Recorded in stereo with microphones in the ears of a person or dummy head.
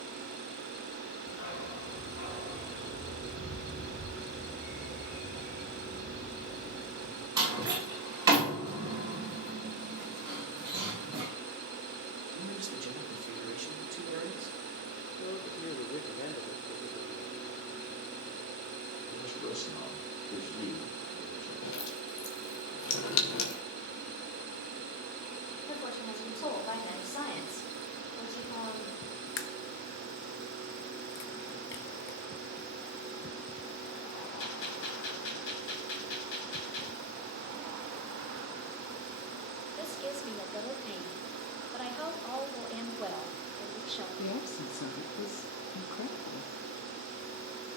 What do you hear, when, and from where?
1.3 s a dog barking: 70° left (ahead or behind), 5 m
7.4 s a door slam: 25° right (ahead or behind), 4 m
12.3 s a man speaking: 75° right (ahead or behind), 1.9 m
15.2 s a man speaking: 35° left (ahead or behind), 0.6 m
19.1 s a man speaking: 30° left (ahead or behind), 5 m
21.6 s dripping: 80° left, 1.8 m
25.7 s a woman speaking: 25° left (ahead or behind), 2.5 m
29.4 s a crack: 55° left (ahead or behind), 0.9 m
34.4 s a gunshot: 65° left (ahead or behind), 2.5 m
39.8 s a woman speaking: centre (ahead or behind), 1.6 m
44.2 s a woman speaking: 80° left, 0.7 m